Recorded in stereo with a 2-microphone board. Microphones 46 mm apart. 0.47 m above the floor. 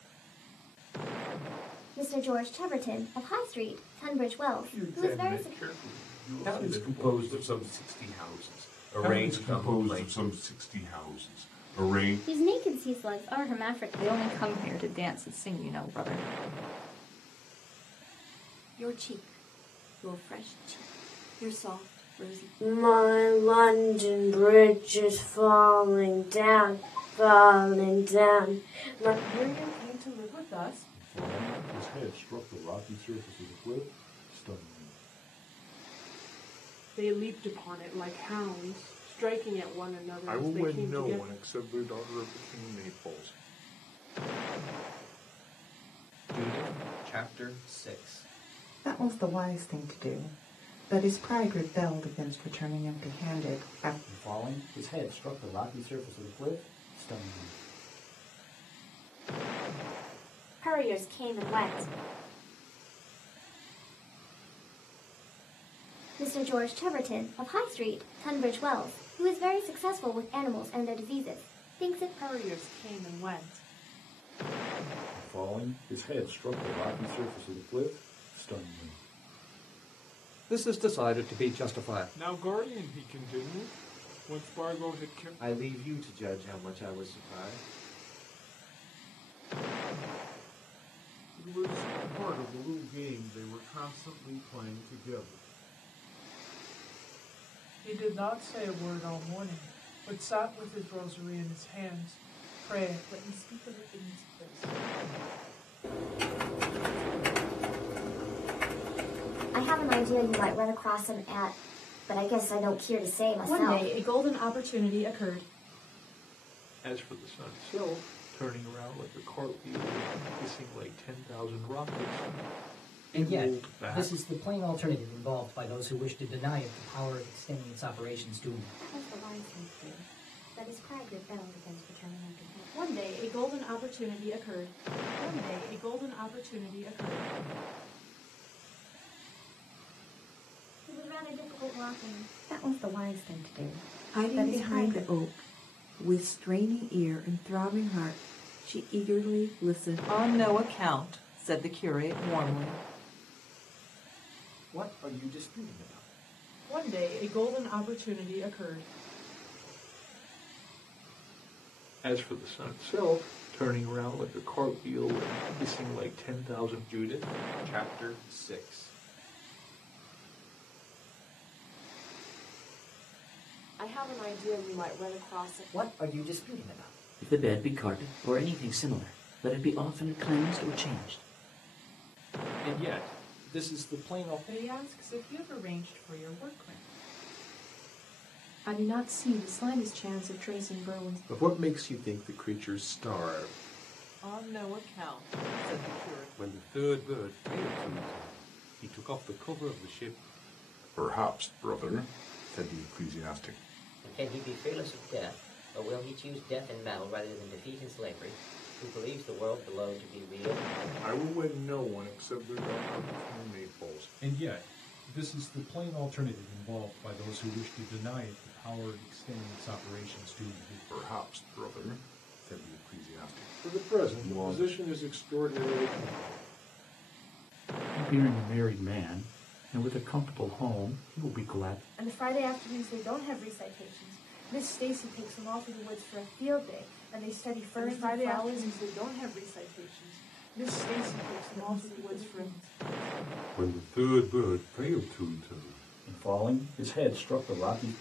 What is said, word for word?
Mister George Treverton of High Street, Tunbridge Wells, who is very... The town is composed of some sixty houses, arranged composed of some sixty houses, arranged... These naked sea slugs are hermaphrodites. They only come here to dance and sing, you know, brother. Your cheek, your fresh cheek, your soft, rosy... My London Bridge is falling down, falling down. My... Miriam came to live with us. His head struck the rocky surface of the cliff, stunning him. They leaped upon it like hounds, striking at one another. I will wed no together. one except the daughter of the King of Naples. Judith, chapter six. That was the wise thing to do, but his pride rebelled against returning empty-handed. After falling, his head struck the rocky surface of the cliff, stunning him. Couriers came and went. Mister George Treverton of High Street, Tunbridge Wells, who is very successful with animals and their diseases, thinks that couriers came and went. Falling, his head struck the rocky surface of the cliff, stunning him. This is decided to be justified. Now, Guardian, he continued, when Spargo had kept... I leave you to judge how much I was surprised. It was part of the little game they were constantly playing together. He did not say a word all morning, but sat with his rosary in his hands, praying. Let me speak of it in his place. I have an idea you might run across him at, but I guess I don't care to say myself. One day, a golden opportunity occurred. As for the sun itself, turning around like a cartwheel, hissing like ten thousand rockets. And yet, this is the plain alternative involved by those who wish to deny it the power of extending its operations to them. That was the wise thing to do. That is pride rebelled against returning empty handed. One day, a golden opportunity occurred. One day, a golden opportunity occurred. It was rather difficult walking. That was the wise thing to do. Hiding behind the oak, with straining ear and throbbing heart, she eagerly listened. On no account, said the curate warmly. What are you disputing about? One day, a golden opportunity occurred. As for the sun itself, turning around like a cartwheel and hissing like ten thousand... Judith, chapter six. I have an idea we might run across it. What are you disputing about? If the bed be carpet, or anything similar, let it be often cleansed or changed. And yet, this is the plain old... But he asks if you have arranged for your workmen. I do not see the slightest chance of tracing Berwin's... But what makes you think the creatures starve? On no account, said the curate. When the third bird failed to eat, he took off the cover of the ship. Perhaps, brother, said the ecclesiastic. Can he be fearless of death, or will he choose death in battle rather than defeat in slavery, who believes the world below to be real? I will wed no one except the daughter of the King of Naples. And yet, this is the plain alternative involved by those who wish to deny it the power of extending its operations to... Perhaps, brother, said the ecclesiastic. For the present, the position is extraordinarily comfortable. Being a married man, and with a comfortable home, he will be glad. And the Friday afternoons they don't have recitations. Miss Stacy takes them all to the woods for a field day, and they study ferns and Friday and flowers. Afternoons they don't have recitations. Miss Stacy takes them all to the woods for... When the third bird failed to return. In falling, his head struck the rocky...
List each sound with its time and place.
2.0 s a woman speaking: 25° left (ahead or behind), 1.7 m
4.5 s a man speaking: 45° left (ahead or behind), 2.5 m
6.5 s a man speaking: 40° left (ahead or behind), 1.6 m
9.0 s a man speaking: 50° left (ahead or behind), 2.5 m
12.3 s a woman speaking: 20° right (ahead or behind), 1.0 m
14.0 s a woman speaking: 10° left (ahead or behind), 0.8 m
18.8 s a woman speaking: 20° left (ahead or behind), 0.7 m
22.6 s singing: 15° left (ahead or behind), 1.3 m
29.2 s a woman speaking: 50° left (ahead or behind), 2 m
30.9 s a man speaking: 25° right (ahead or behind), 1.7 m
37.0 s a woman speaking: 5° right (ahead or behind), 1.0 m
40.3 s a man speaking: 35° right (ahead or behind), 0.8 m
46.3 s a man speaking: centre (ahead or behind), 2.5 m
48.9 s a woman speaking: 55° left (ahead or behind), 1.8 m
54.1 s a man speaking: 55° left (ahead or behind), 2.5 m
60.6 s a woman speaking: 50° left (ahead or behind), 1.9 m
66.2 s a woman speaking: 15° right (ahead or behind), 1.0 m
72.2 s a woman speaking: 15° right (ahead or behind), 1.0 m
75.1 s a man speaking: 55° right (ahead or behind), 1.3 m
80.5 s a man speaking: 10° right (ahead or behind), 0.9 m
82.2 s a man speaking: centre (ahead or behind), 0.9 m
85.4 s a man speaking: 5° left (ahead or behind), 1.7 m
91.4 s a man speaking: 55° right (ahead or behind), 1.9 m
97.8 s a woman speaking: 10° left (ahead or behind), 2.5 m
103.1 s a woman speaking: 60° left (ahead or behind), 2.5 m
105.8 s typing on a keyboard: 25° left (ahead or behind), 1.8 m
109.5 s a woman speaking: 60° left (ahead or behind), 1.8 m
113.5 s a woman speaking: 55° left (ahead or behind), 1.6 m
116.8 s a man speaking: 10° left (ahead or behind), 1.2 m
123.1 s a man speaking: 55° left (ahead or behind), 2.5 m
128.8 s a woman speaking: 60° left (ahead or behind), 2.5 m
132.7 s a woman speaking: 20° left (ahead or behind), 1.8 m
135.2 s a woman speaking: 10° right (ahead or behind), 1.5 m
140.9 s a woman speaking: 55° right (ahead or behind), 1.8 m
142.5 s a woman speaking: 30° right (ahead or behind), 1.4 m
144.1 s a woman speaking: 25° right (ahead or behind), 0.8 m
150.1 s a woman speaking: 15° left (ahead or behind), 0.8 m
154.7 s a man speaking: 20° right (ahead or behind), 1.3 m
156.7 s a woman speaking: 40° right (ahead or behind), 1.4 m
162.0 s a man speaking: 30° right (ahead or behind), 1.2 m
166.9 s a man speaking: 25° right (ahead or behind), 1.3 m
173.8 s a woman speaking: 10° left (ahead or behind), 0.9 m
175.7 s a man speaking: 40° left (ahead or behind), 1.7 m
177.2 s a man speaking: 10° right (ahead or behind), 0.9 m
182.6 s a man speaking: 5° right (ahead or behind), 0.9 m
184.5 s a woman speaking: 40° left (ahead or behind), 2.5 m
188.7 s a woman speaking: 15° right (ahead or behind), 1.2 m
191.3 s a man speaking: centre (ahead or behind), 0.8 m
194.2 s a woman speaking: 5° right (ahead or behind), 1.0 m
196.4 s a man speaking: 10° right (ahead or behind), 0.8 m
201.0 s a man speaking: 20° right (ahead or behind), 0.8 m
204.0 s a man speaking: 20° left (ahead or behind), 2.0 m
211.0 s a man speaking: 45° right (ahead or behind), 1.3 m
214.2 s a man speaking: 5° left (ahead or behind), 3 m
220.9 s a man speaking: centre (ahead or behind), 1.2 m
223.6 s a man speaking: 15° right (ahead or behind), 1.5 m
227.9 s a man speaking: 35° left (ahead or behind), 1.1 m
232.0 s a woman speaking: 55° left (ahead or behind), 1.8 m
237.8 s a woman speaking: 10° right (ahead or behind), 1.1 m
241.5 s a woman speaking: 55° left (ahead or behind), 1.8 m
243.6 s a man speaking: 55° left (ahead or behind), 1.6 m
246.1 s a man speaking: 30° left (ahead or behind), 2.0 m